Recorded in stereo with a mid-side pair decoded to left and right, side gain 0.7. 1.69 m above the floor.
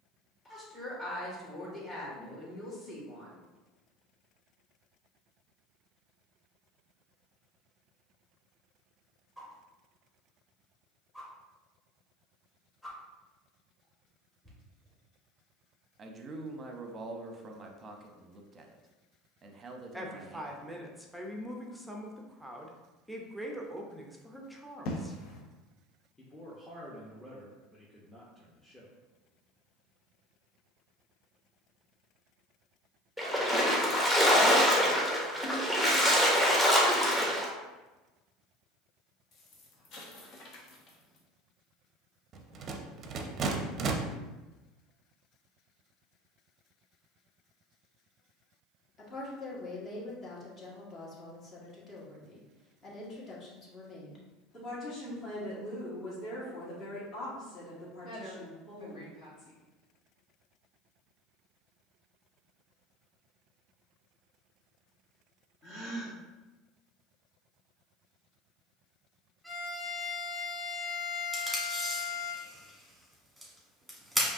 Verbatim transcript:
Cast your eyes toward the avenue and you'll see one. I drew my revolver from my pocket and looked at it, and held it every five minutes by removing some of the crowd gave greater openings for her charms. He bore hard on the rudder, but he could not turn the ship. A part of their way lay with that of General Boswell and Senator Dilworthy, and introductions were made. The partition planned at Loo was therefore the very opposite of the partition. Better. Agreed, Patsy.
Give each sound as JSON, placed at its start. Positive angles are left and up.
{"t": 0.5, "sound": "a woman speaking", "azimuth_deg": 25, "distance_m": 2.0}
{"t": 9.4, "sound": "a whoosh", "azimuth_deg": 10, "distance_m": 1.3}
{"t": 16.0, "sound": "a man speaking", "azimuth_deg": -30, "distance_m": 0.7}
{"t": 19.9, "sound": "a woman speaking", "azimuth_deg": 0, "distance_m": 0.6}
{"t": 24.9, "sound": "an explosion", "azimuth_deg": 60, "distance_m": 0.7}
{"t": 26.2, "sound": "a man speaking", "azimuth_deg": 15, "distance_m": 0.9}
{"t": 33.2, "sound": "a splash", "azimuth_deg": 10, "distance_m": 1.0}
{"t": 39.3, "sound": "an explosion", "azimuth_deg": 50, "distance_m": 1.0}
{"t": 42.3, "sound": "a rattle", "azimuth_deg": -40, "distance_m": 0.5}
{"t": 49.0, "sound": "a woman speaking", "azimuth_deg": 40, "distance_m": 1.5}
{"t": 54.5, "sound": "a woman speaking", "azimuth_deg": 35, "distance_m": 1.6}
{"t": 58.0, "sound": "a woman speaking", "azimuth_deg": 55, "distance_m": 1.7}
{"t": 65.6, "sound": "a gasp", "azimuth_deg": 40, "distance_m": 1.3}
{"t": 69.4, "sound": "a violin", "azimuth_deg": 5, "distance_m": 1.8}
{"t": 71.3, "sound": "tape being pulled", "azimuth_deg": 0, "distance_m": 1.6}